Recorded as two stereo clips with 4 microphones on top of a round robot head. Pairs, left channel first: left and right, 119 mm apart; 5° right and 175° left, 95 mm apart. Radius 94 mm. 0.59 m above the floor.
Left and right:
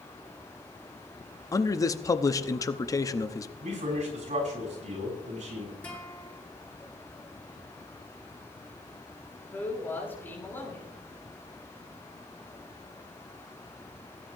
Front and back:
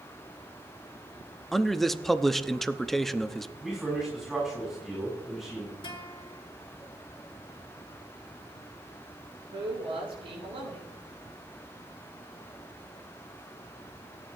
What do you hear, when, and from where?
1.5 s a man speaking: 80° left, 0.8 m
3.6 s a man speaking: 100° right, 6.5 m
5.8 s a guitar: 15° left, 3 m
9.5 s a man speaking: 160° left, 6.5 m